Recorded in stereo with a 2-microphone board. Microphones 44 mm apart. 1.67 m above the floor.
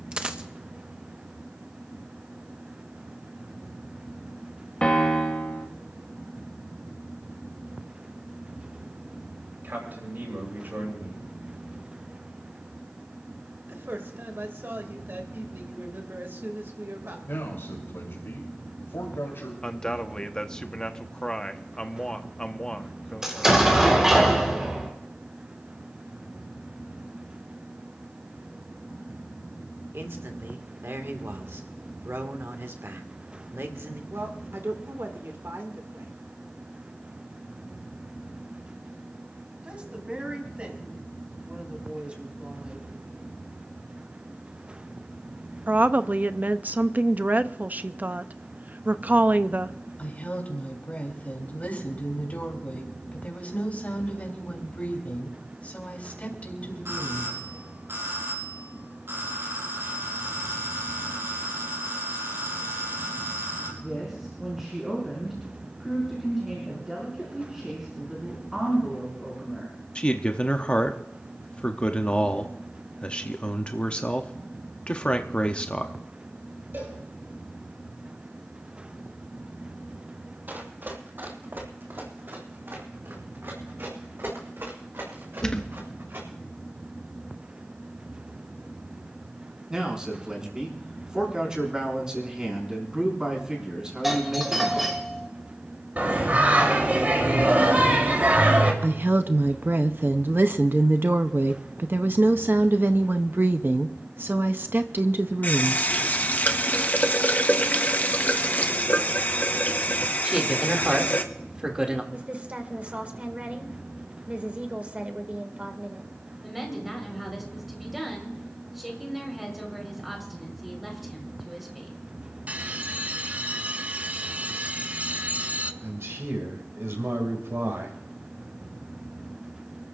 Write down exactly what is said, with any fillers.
Captain Nemo rejoined me. The first time I saw you that evening, remember, as soon as we arrived. Now, said Flinchby, Fort Goucher. Undoubtedly, that supernatural cry, "À moi, à moi," goes on. Instantly, there he was, roan on his back, legs in the... Well, I don't know whether you find it right. That's the very thing, one of the boys replied. Probably it meant something dreadful, she thought, recalling the... I held my breath and listened in the doorway, but there was no sound of anyone breathing, so I stepped into the room. This, when she opened, proved to contain a delicately chased little envelope opener. She had given her heart, for good and all, as she owned to herself, to Frank Greystock. Now, said Flinchby, fork out your balance in hand and prove by figures how you make it. I held my breath and listened in the doorway, but there was no sound of anyone breathing, so I stepped into the room. She had given her heart for good and all. Was this stuff in the saucepan ready? Missus Eagle said it would be in five minutes. The men did not know how this was to be done. Shaking their heads over his obstinacy left him to his fate. And here is my reply.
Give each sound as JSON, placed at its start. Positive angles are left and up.
{"t": 0.1, "sound": "a dropped coin", "side_deg": -25, "distance_m": 1.1}
{"t": 4.8, "sound": "a piano", "side_deg": 25, "distance_m": 1.4}
{"t": 9.6, "sound": "a man speaking", "side_deg": -50, "distance_m": 9.0}
{"t": 13.7, "sound": "a man speaking", "side_deg": -60, "distance_m": 2.5}
{"t": 17.3, "sound": "a man speaking", "side_deg": 60, "distance_m": 3.5}
{"t": 19.6, "sound": "a man speaking", "side_deg": 15, "distance_m": 1.1}
{"t": 23.2, "sound": "an explosion", "side_deg": -10, "distance_m": 3.5}
{"t": 29.9, "sound": "a man speaking", "side_deg": -70, "distance_m": 1.9}
{"t": 34.1, "sound": "a woman speaking", "side_deg": -80, "distance_m": 2.0}
{"t": 39.6, "sound": "a woman speaking", "side_deg": -30, "distance_m": 3.5}
{"t": 45.7, "sound": "a woman speaking", "side_deg": -40, "distance_m": 0.6}
{"t": 50.0, "sound": "a woman speaking", "side_deg": 35, "distance_m": 3.5}
{"t": 56.9, "sound": "a doorbell", "side_deg": -70, "distance_m": 5.0}
{"t": 63.8, "sound": "a woman speaking", "side_deg": -10, "distance_m": 5.5}
{"t": 70.0, "sound": "a man speaking", "side_deg": 25, "distance_m": 0.7}
{"t": 76.7, "sound": "a cowbell", "side_deg": -60, "distance_m": 10.0}
{"t": 80.5, "sound": "running footsteps", "side_deg": -45, "distance_m": 2.5}
{"t": 85.4, "sound": "a thud", "side_deg": 15, "distance_m": 1.2}
{"t": 89.7, "sound": "a man speaking", "side_deg": -15, "distance_m": 5.0}
{"t": 94.0, "sound": "a doorbell", "side_deg": -5, "distance_m": 2.5}
{"t": 96.0, "sound": "singing", "side_deg": -40, "distance_m": 2.5}
{"t": 98.8, "sound": "a woman speaking", "side_deg": -55, "distance_m": 0.7}
{"t": 105.4, "sound": "a running tap", "side_deg": 40, "distance_m": 1.0}
{"t": 110.2, "sound": "a man speaking", "side_deg": -20, "distance_m": 2.5}
{"t": 112.1, "sound": "a woman speaking", "side_deg": -35, "distance_m": 2.5}
{"t": 116.3, "sound": "a woman speaking", "side_deg": -5, "distance_m": 4.5}
{"t": 122.5, "sound": "a bell", "side_deg": -35, "distance_m": 0.6}
{"t": 125.8, "sound": "a man speaking", "side_deg": -90, "distance_m": 2.5}